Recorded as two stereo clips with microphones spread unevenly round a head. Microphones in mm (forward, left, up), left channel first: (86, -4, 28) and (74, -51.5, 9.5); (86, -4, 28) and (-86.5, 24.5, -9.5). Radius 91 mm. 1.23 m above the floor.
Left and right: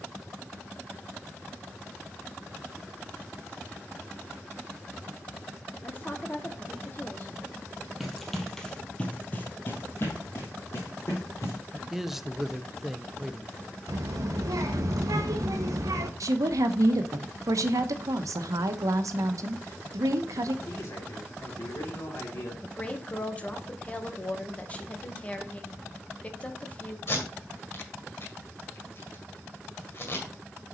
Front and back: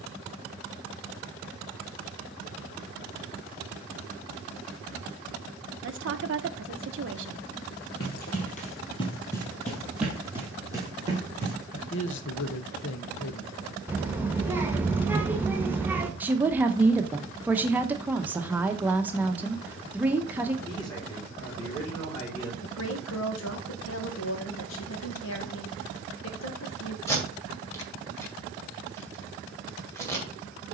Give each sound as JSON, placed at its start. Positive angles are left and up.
{"t": 5.8, "sound": "a woman speaking", "azimuth_deg": 155, "distance_m": 0.7}
{"t": 8.0, "sound": "running footsteps", "azimuth_deg": -5, "distance_m": 2.5}
{"t": 11.7, "sound": "a man speaking", "azimuth_deg": -30, "distance_m": 0.7}
{"t": 13.9, "sound": "a child speaking", "azimuth_deg": -110, "distance_m": 1.1}
{"t": 16.2, "sound": "a woman speaking", "azimuth_deg": -110, "distance_m": 0.7}
{"t": 20.6, "sound": "a man speaking", "azimuth_deg": 60, "distance_m": 3.5}
{"t": 22.6, "sound": "a woman speaking", "azimuth_deg": 5, "distance_m": 1.4}
{"t": 27.1, "sound": "tape being pulled", "azimuth_deg": 60, "distance_m": 2.0}